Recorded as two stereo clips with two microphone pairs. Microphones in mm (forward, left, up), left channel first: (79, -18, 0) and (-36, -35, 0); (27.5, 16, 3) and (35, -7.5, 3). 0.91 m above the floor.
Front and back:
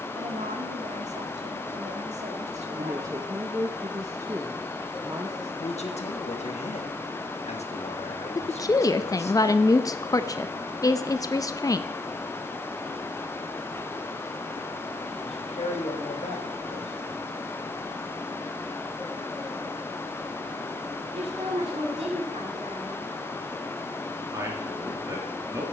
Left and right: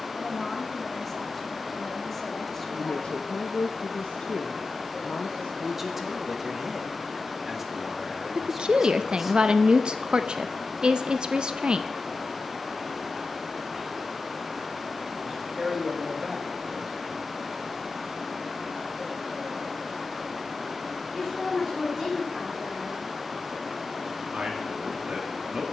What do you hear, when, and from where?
0.1 s a woman speaking: 170° right, 1.8 m
2.7 s a woman speaking: 135° left, 0.7 m
5.6 s a man speaking: 5° left, 1.4 m
8.3 s a woman speaking: 40° right, 0.6 m
15.2 s a man speaking: 10° right, 3.5 m
21.1 s a woman speaking: 150° right, 2.5 m
24.3 s a man speaking: 115° right, 2.5 m